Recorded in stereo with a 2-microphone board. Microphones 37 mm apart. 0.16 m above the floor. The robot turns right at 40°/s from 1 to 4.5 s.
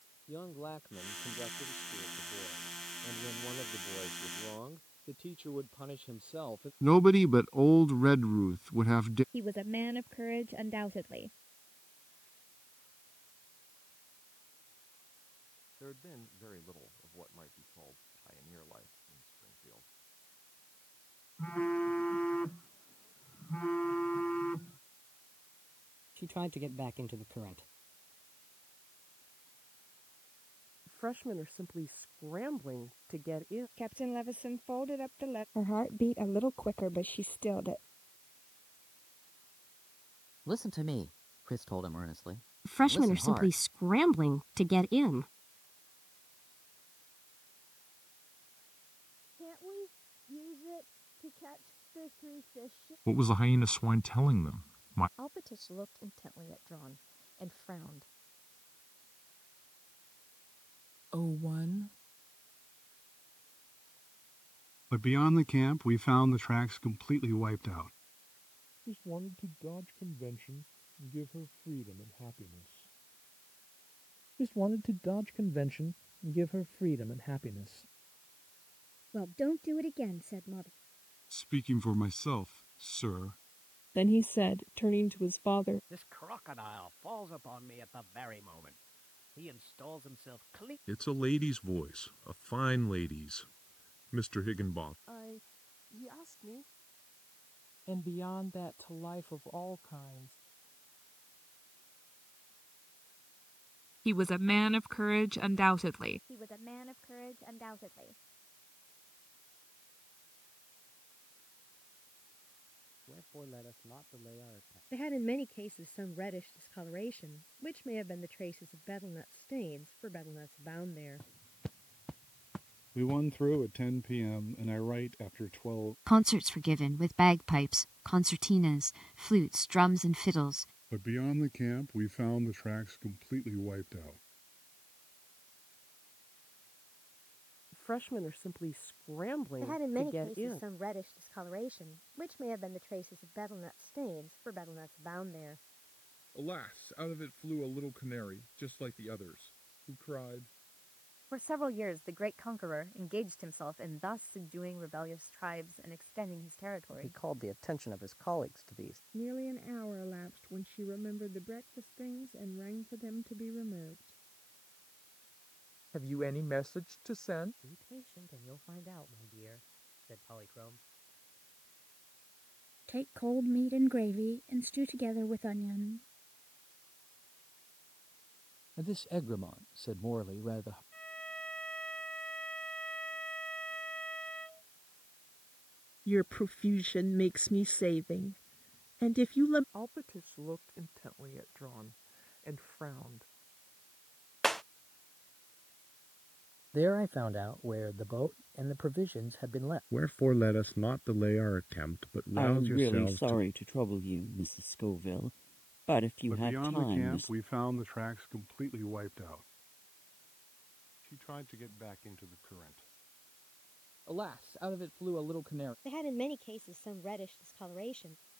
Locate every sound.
0.3 s a man speaking: 70° left; by 6.7 s 150° right
6.8 s a man speaking: centre (ahead or behind)
9.3 s a woman speaking: 65° right (ahead or behind)
15.8 s a man speaking: 55° left (ahead or behind)
21.4 s a phone buzzing: 35° left (ahead or behind)
26.2 s a man speaking: 70° right (ahead or behind)
30.9 s a woman speaking: 50° right (ahead or behind)
33.8 s a woman speaking: 35° right (ahead or behind)
35.5 s a woman speaking: 50° left (ahead or behind)
40.5 s a man speaking: 5° right (ahead or behind)
42.6 s a woman speaking: centre (ahead or behind)
49.4 s a woman speaking: 20° right (ahead or behind)
53.1 s a man speaking: 25° left (ahead or behind)
55.2 s a woman speaking: 10° left (ahead or behind)
61.1 s a woman speaking: 50° right (ahead or behind)
64.9 s a man speaking: 25° left (ahead or behind)
68.9 s a man speaking: 55° left (ahead or behind)
74.4 s a man speaking: 5° left (ahead or behind)
79.1 s a woman speaking: 15° right (ahead or behind)
81.3 s a man speaking: 20° left (ahead or behind)
84.0 s a woman speaking: 65° left (ahead or behind)
85.9 s a man speaking: 30° right (ahead or behind)
90.9 s a man speaking: 20° left (ahead or behind)
95.1 s a woman speaking: 10° left (ahead or behind)
97.9 s a woman speaking: 65° left (ahead or behind)
104.0 s a woman speaking: centre (ahead or behind)
106.3 s a woman speaking: 15° left (ahead or behind)
113.1 s a man speaking: 10° left (ahead or behind)
114.9 s a woman speaking: 40° left (ahead or behind)
121.2 s footsteps: 30° left (ahead or behind); by 123.7 s 10° right (ahead or behind)
123.0 s a man speaking: 40° left (ahead or behind)
126.1 s a woman speaking: 20° right (ahead or behind)
130.9 s a man speaking: 5° right (ahead or behind)
137.7 s a woman speaking: 60° left (ahead or behind)
139.6 s a woman speaking: 40° right (ahead or behind)
146.3 s a man speaking: 45° left (ahead or behind)
151.3 s a woman speaking: 35° right (ahead or behind)
157.0 s a man speaking: 15° left (ahead or behind)
159.1 s a woman speaking: 45° right (ahead or behind)
165.9 s a woman speaking: 20° left (ahead or behind)
167.6 s a man speaking: 10° right (ahead or behind)
172.9 s a woman speaking: 65° right (ahead or behind)
178.8 s a man speaking: 20° left (ahead or behind)
180.9 s a violin: 30° left (ahead or behind)
186.1 s a woman speaking: 35° left (ahead or behind)
189.7 s a woman speaking: 50° right (ahead or behind)
194.4 s breaking glass: 10° left (ahead or behind)
196.7 s a man speaking: 65° right (ahead or behind)
199.9 s a man speaking: 55° left (ahead or behind)
202.4 s a woman speaking: 70° left (ahead or behind)
206.3 s a man speaking: 25° right (ahead or behind)
211.0 s a man speaking: 40° left (ahead or behind)
214.1 s a man speaking: 40° right (ahead or behind)
215.8 s a woman speaking: 25° left (ahead or behind)